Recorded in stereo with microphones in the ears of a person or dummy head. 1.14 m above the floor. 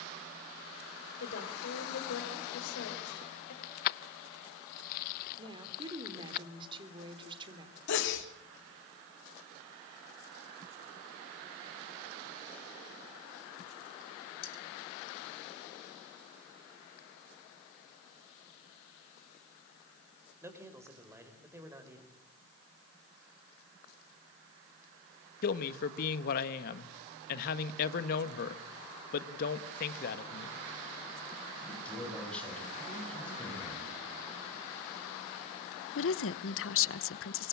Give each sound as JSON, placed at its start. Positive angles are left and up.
{"t": 1.2, "sound": "a woman speaking", "side_deg": 70, "distance_m": 4.5}
{"t": 3.6, "sound": "keys jangling", "side_deg": 50, "distance_m": 0.6}
{"t": 5.4, "sound": "a woman speaking", "side_deg": -30, "distance_m": 3.5}
{"t": 7.9, "sound": "a sneeze", "side_deg": 70, "distance_m": 3.0}
{"t": 14.4, "sound": "cutlery clinking", "side_deg": 55, "distance_m": 3.0}
{"t": 20.4, "sound": "a man speaking", "side_deg": -15, "distance_m": 5.0}
{"t": 25.4, "sound": "a man speaking", "side_deg": 50, "distance_m": 1.5}
{"t": 31.6, "sound": "a man speaking", "side_deg": 5, "distance_m": 8.5}
{"t": 36.0, "sound": "a woman speaking", "side_deg": 65, "distance_m": 1.0}